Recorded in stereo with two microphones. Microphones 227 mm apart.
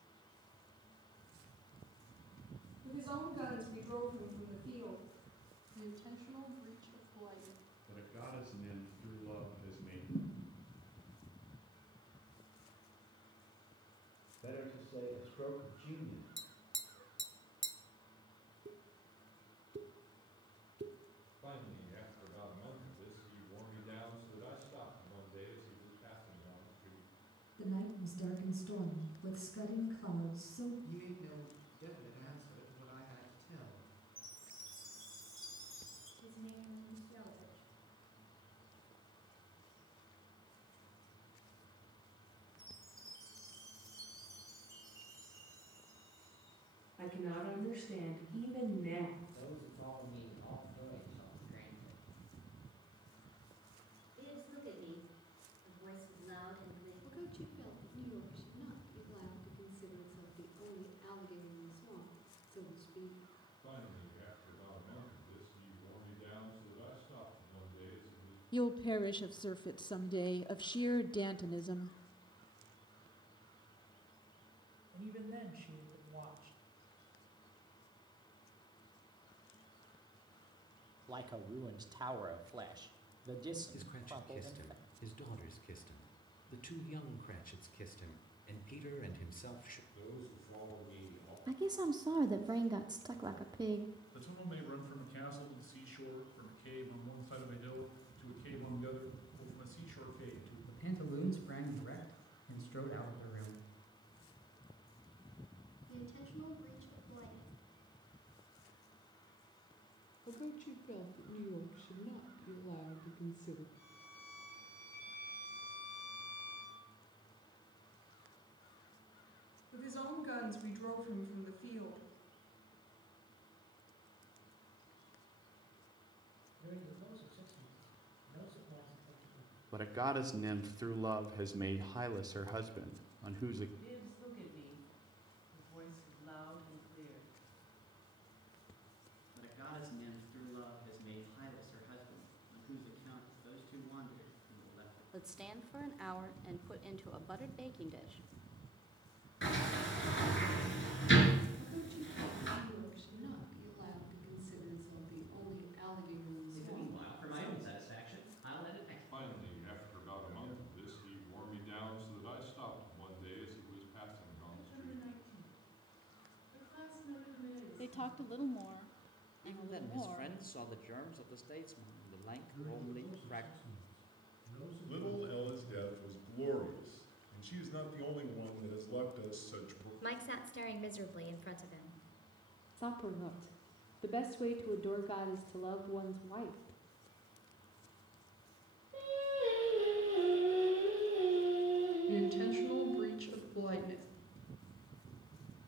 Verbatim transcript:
With his own guns, we drove him from the field. The intentional breach of politeness. But if God is an end, through love has made it. Better to say a stroke of genius. Finally, after about a month of this, he wore me down so that I stopped one day as he was passing me on the street. The night was dark and stormy, with scudding clouds so... He made no definite answer to what I had to tell. His name was Velvet. I cannot understand even now. Those who follow me all joy shall strength it. Please look at me. The voice was loud and clear. Because you felt that New York should not be allowed to consider itself the only alligator in the swamp, so to speak. Finally, after about a month of this, he wore me down so that I stopped one day as he was... You'll perish of surfeit someday, of sheer Dantonism. And even then she had been watched. Like a ruined tower of flesh, the disc His Cratchit kissed him, his daughters kissed him, the two young Cratchits kissed him, and Peter and himself shook. Those who follow me all... I guess I'm sorry that Brain got stuck like a pig. The tunnel may run from a castle to the seashore, from a cave on one side of a hill to a cave on the other, or from a seashore cave to... The pantaloon sprang erect and strode out of the room. The intentional breach of politeness. About you felt that New York should not be allowed to consider. With his own guns, we drove him from the field. During the close of sixties, no surprise. But a goddess nymph through love has made Hylas her husband, on whose... Lives, look at me. The voice is loud and clear. But a goddess nymph through love has made Hylas her husband, on whose account those two wandered from the left. Let's stand for an hour and put into a buttered baking dish. They talked a little more. Even then, his friends saw the germs of the statesman in the lank, homely, cracked. Little Ella's death was glorious, and she is not the only one that has left us such... Mike sat staring miserably in front of him. Sappernacht. The best way to adore God is to love one's wife. An intentional breach of politeness.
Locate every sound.
2.8 s a woman speaking: 20° right (ahead or behind), 4.5 m
5.8 s a woman speaking: 15° right (ahead or behind), 3.5 m
7.9 s a man speaking: 5° right (ahead or behind), 9 m
10.1 s a thud: 45° left (ahead or behind), 3 m
14.4 s a man speaking: 30° left (ahead or behind), 2.5 m
16.4 s tapping: 55° left (ahead or behind), 1.1 m
18.6 s a pop: 50° right (ahead or behind), 1.1 m
21.4 s a man speaking: 10° left (ahead or behind), 9 m
27.6 s a woman speaking: 70° left (ahead or behind), 4.5 m
30.8 s a man speaking: 50° left (ahead or behind), 5.5 m
34.2 s a chime: 70° left (ahead or behind), 3.5 m
36.2 s a woman speaking: 80° left, 6.5 m
42.6 s a chime: 15° right (ahead or behind), 4 m
47.0 s a woman speaking: 5° left (ahead or behind), 9.5 m
49.3 s a man speaking: 65° left (ahead or behind), 3 m
54.1 s a woman speaking: 40° right (ahead or behind), 9 m
57.0 s a woman speaking: 25° left (ahead or behind), 4.5 m
63.6 s a man speaking: 25° left (ahead or behind), 5.5 m
68.5 s a woman speaking: 20° left (ahead or behind), 0.7 m
74.9 s a woman speaking: 40° right (ahead or behind), 3 m
81.1 s a man speaking: 20° right (ahead or behind), 1.3 m
83.7 s a man speaking: 40° left (ahead or behind), 1.8 m
89.9 s a man speaking: 60° left (ahead or behind), 7 m
91.5 s a woman speaking: 20° right (ahead or behind), 0.9 m
94.1 s a man speaking: 70° left (ahead or behind), 3.5 m
100.7 s a man speaking: 70° left (ahead or behind), 2.5 m
105.9 s a woman speaking: 70° left (ahead or behind), 3.5 m
110.3 s a woman speaking: 35° left (ahead or behind), 1.3 m
113.8 s a violin: 45° left (ahead or behind), 5.5 m
119.7 s a woman speaking: 60° left (ahead or behind), 3 m
126.6 s a man speaking: 45° right (ahead or behind), 8.5 m
129.7 s a man speaking: 15° right (ahead or behind), 1.3 m
133.8 s a woman speaking: 5° left (ahead or behind), 3 m
139.3 s a man speaking: 65° left (ahead or behind), 5.5 m
145.1 s a woman speaking: 5° right (ahead or behind), 1.1 m
149.4 s a sliding door: 60° left (ahead or behind), 3.5 m
151.6 s a woman speaking: 50° right (ahead or behind), 4.5 m
156.5 s a man speaking: 75° left (ahead or behind), 3.5 m
159.1 s a man speaking: 25° left (ahead or behind), 5 m
164.5 s a woman speaking: 70° left (ahead or behind), 7.5 m
167.8 s a woman speaking: 30° left (ahead or behind), 1.0 m
169.4 s a man speaking: 40° left (ahead or behind), 1.3 m
172.5 s a man speaking: 80° left, 7.5 m
174.9 s a man speaking: 60° left (ahead or behind), 2.5 m
180.0 s a woman speaking: 55° left (ahead or behind), 1.5 m
182.8 s a woman speaking: 25° left (ahead or behind), 1.2 m
188.9 s singing: 35° right (ahead or behind), 8 m
192.1 s a woman speaking: 65° left (ahead or behind), 2.5 m